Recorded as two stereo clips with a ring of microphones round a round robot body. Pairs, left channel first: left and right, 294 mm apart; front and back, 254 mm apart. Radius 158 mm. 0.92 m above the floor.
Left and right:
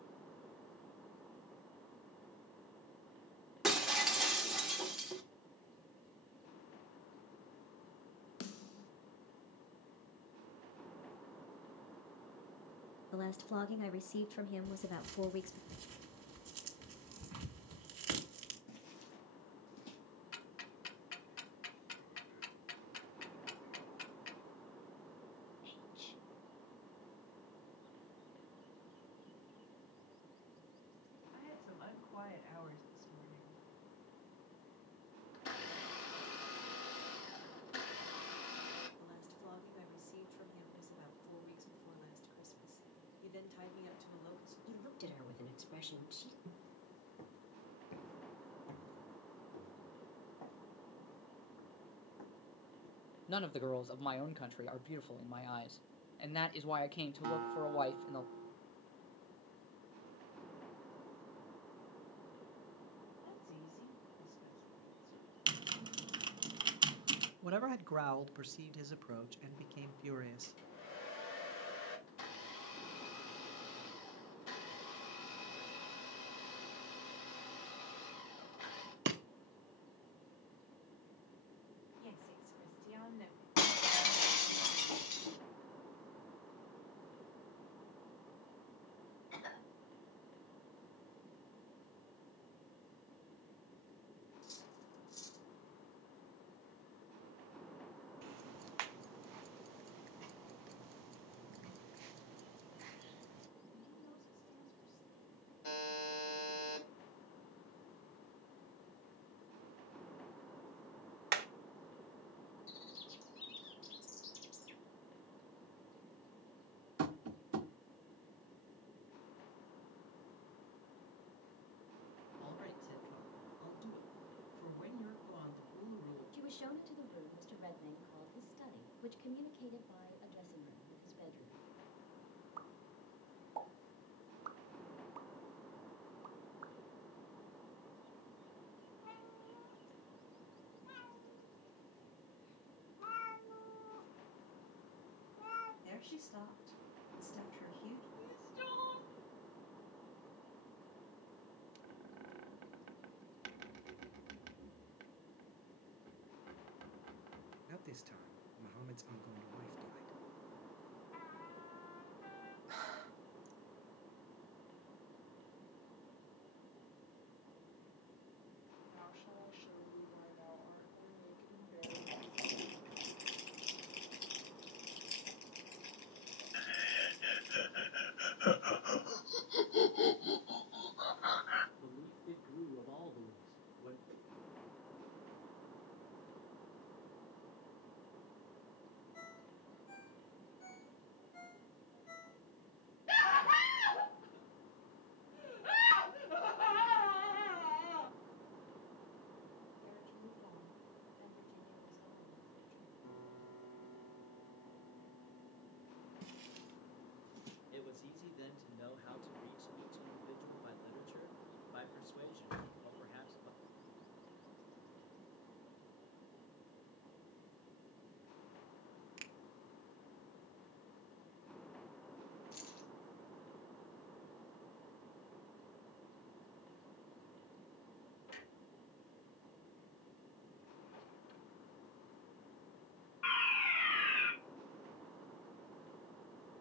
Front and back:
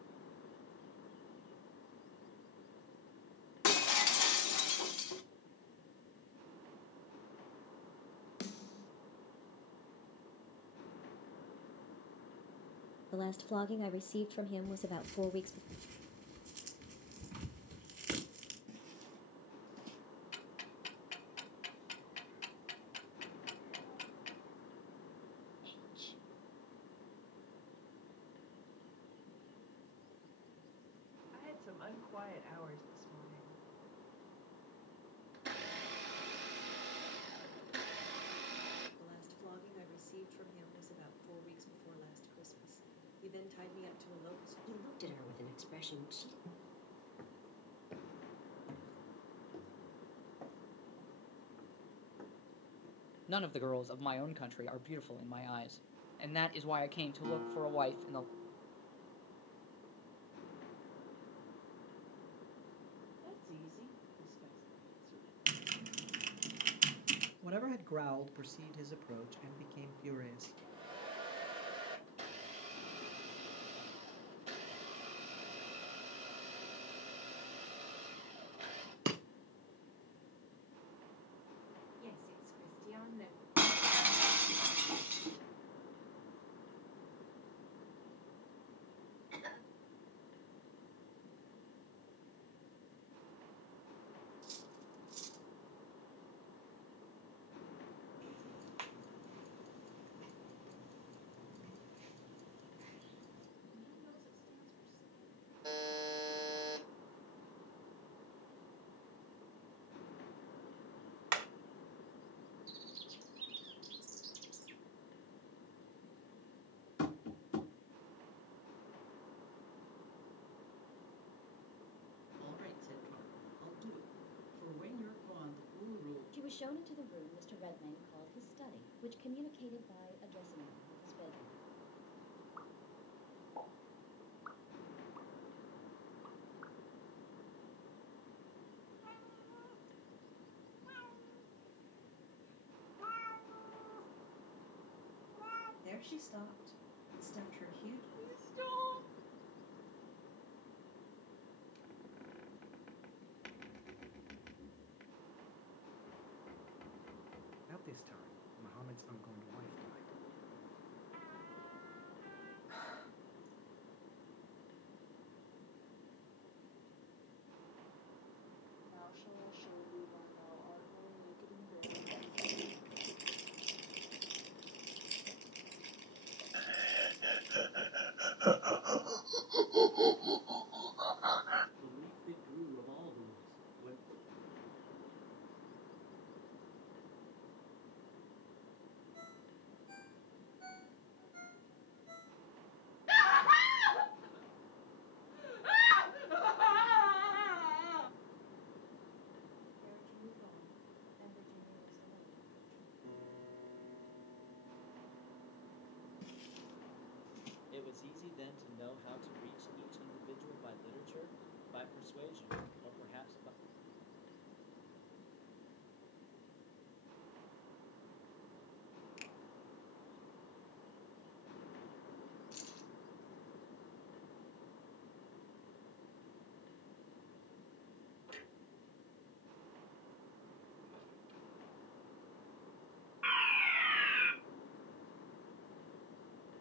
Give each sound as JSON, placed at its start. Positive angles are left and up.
{"t": 3.6, "sound": "breaking glass", "azimuth_deg": 0, "distance_m": 1.5}
{"t": 8.4, "sound": "a snare drum", "azimuth_deg": 50, "distance_m": 0.9}
{"t": 13.1, "sound": "a woman speaking", "azimuth_deg": 70, "distance_m": 0.7}
{"t": 14.7, "sound": "tearing paper", "azimuth_deg": -120, "distance_m": 1.7}
{"t": 18.7, "sound": "footsteps", "azimuth_deg": 120, "distance_m": 3.5}
{"t": 20.3, "sound": "ticking", "azimuth_deg": 55, "distance_m": 1.1}
{"t": 25.6, "sound": "whispering", "azimuth_deg": 75, "distance_m": 1.2}
{"t": 31.3, "sound": "a woman speaking", "azimuth_deg": 95, "distance_m": 4.0}
{"t": 35.3, "sound": "a blender", "azimuth_deg": 135, "distance_m": 1.7}
{"t": 39.0, "sound": "a woman speaking", "azimuth_deg": 60, "distance_m": 2.5}
{"t": 44.7, "sound": "a woman speaking", "azimuth_deg": 50, "distance_m": 2.5}
{"t": 46.5, "sound": "footsteps", "azimuth_deg": -80, "distance_m": 0.9}
{"t": 53.3, "sound": "a man speaking", "azimuth_deg": 40, "distance_m": 0.7}
{"t": 57.2, "sound": "a guitar", "azimuth_deg": -115, "distance_m": 0.9}
{"t": 63.2, "sound": "a woman speaking", "azimuth_deg": 110, "distance_m": 2.0}
{"t": 65.5, "sound": "typing on a keyboard", "azimuth_deg": -155, "distance_m": 0.6}
{"t": 67.4, "sound": "a man speaking", "azimuth_deg": -125, "distance_m": 0.7}
{"t": 70.4, "sound": "a hair dryer", "azimuth_deg": 110, "distance_m": 3.0}
{"t": 72.1, "sound": "a blender", "azimuth_deg": 115, "distance_m": 3.5}
{"t": 79.0, "sound": "breaking glass", "azimuth_deg": -130, "distance_m": 1.2}
{"t": 82.0, "sound": "a woman speaking", "azimuth_deg": 100, "distance_m": 3.5}
{"t": 83.6, "sound": "breaking glass", "azimuth_deg": 100, "distance_m": 1.6}
{"t": 89.3, "sound": "a cough", "azimuth_deg": 140, "distance_m": 3.5}
{"t": 94.4, "sound": "cutlery clinking", "azimuth_deg": 170, "distance_m": 0.9}
{"t": 98.2, "sound": "ticking", "azimuth_deg": -110, "distance_m": 0.6}
{"t": 103.7, "sound": "a woman speaking", "azimuth_deg": 110, "distance_m": 5.0}
{"t": 105.6, "sound": "a buzzer", "azimuth_deg": 105, "distance_m": 4.0}
{"t": 111.3, "sound": "hammering", "azimuth_deg": -145, "distance_m": 1.0}
{"t": 112.7, "sound": "a bird", "azimuth_deg": 140, "distance_m": 1.6}
{"t": 117.0, "sound": "tapping", "azimuth_deg": -50, "distance_m": 1.1}
{"t": 122.4, "sound": "a woman speaking", "azimuth_deg": 135, "distance_m": 3.5}
{"t": 126.3, "sound": "a woman speaking", "azimuth_deg": 65, "distance_m": 1.7}
{"t": 132.6, "sound": "a pop", "azimuth_deg": -95, "distance_m": 1.6}
{"t": 139.0, "sound": "a cat meowing", "azimuth_deg": 80, "distance_m": 1.4}
{"t": 145.8, "sound": "a woman speaking", "azimuth_deg": 60, "distance_m": 2.5}
{"t": 148.2, "sound": "crying", "azimuth_deg": 105, "distance_m": 1.3}
{"t": 151.8, "sound": "a squeak", "azimuth_deg": -90, "distance_m": 1.4}
{"t": 157.7, "sound": "a man speaking", "azimuth_deg": -105, "distance_m": 0.8}
{"t": 161.1, "sound": "a trumpet", "azimuth_deg": 120, "distance_m": 4.5}
{"t": 162.7, "sound": "breathing", "azimuth_deg": -80, "distance_m": 0.9}
{"t": 168.9, "sound": "a woman speaking", "azimuth_deg": 75, "distance_m": 3.0}
{"t": 171.8, "sound": "crushing", "azimuth_deg": 135, "distance_m": 3.0}
{"t": 176.5, "sound": "laughter", "azimuth_deg": 110, "distance_m": 0.6}
{"t": 181.8, "sound": "a man speaking", "azimuth_deg": 140, "distance_m": 2.0}
{"t": 184.1, "sound": "a whoosh", "azimuth_deg": -145, "distance_m": 0.9}
{"t": 189.1, "sound": "a ringtone", "azimuth_deg": 110, "distance_m": 3.0}
{"t": 193.1, "sound": "a scream", "azimuth_deg": 35, "distance_m": 0.5}
{"t": 199.8, "sound": "a woman speaking", "azimuth_deg": 125, "distance_m": 3.5}
{"t": 203.0, "sound": "a piano", "azimuth_deg": 120, "distance_m": 1.9}
{"t": 206.2, "sound": "footsteps", "azimuth_deg": -50, "distance_m": 1.4}
{"t": 207.7, "sound": "a man speaking", "azimuth_deg": 65, "distance_m": 1.4}
{"t": 212.5, "sound": "a door slam", "azimuth_deg": 45, "distance_m": 1.6}
{"t": 219.2, "sound": "a finger snap", "azimuth_deg": -40, "distance_m": 0.7}
{"t": 222.5, "sound": "keys jangling", "azimuth_deg": 30, "distance_m": 1.7}
{"t": 228.3, "sound": "a clunk", "azimuth_deg": 110, "distance_m": 5.0}
{"t": 233.2, "sound": "a fire alarm", "azimuth_deg": 95, "distance_m": 2.5}